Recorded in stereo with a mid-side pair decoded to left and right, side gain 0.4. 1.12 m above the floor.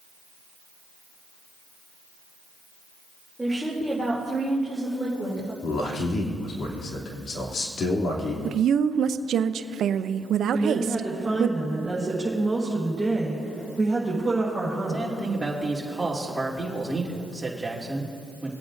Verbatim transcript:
There should be about three inches of liquid. Lucky was what he said to himself. Still lucky. But you must judge fairly, without we haste. We had to find them, and as it took most of the day, we had to put off our hunt. The sad thing about these costs of our peoples, ain't it? Said Jackson.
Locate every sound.
3.4 s a woman speaking: 5° right, 3 m
5.6 s a man speaking: 65° left, 2.5 m
8.4 s a woman speaking: 70° right, 0.6 m
10.5 s a woman speaking: 15° right, 4.5 m
14.9 s a man speaking: 5° right, 3 m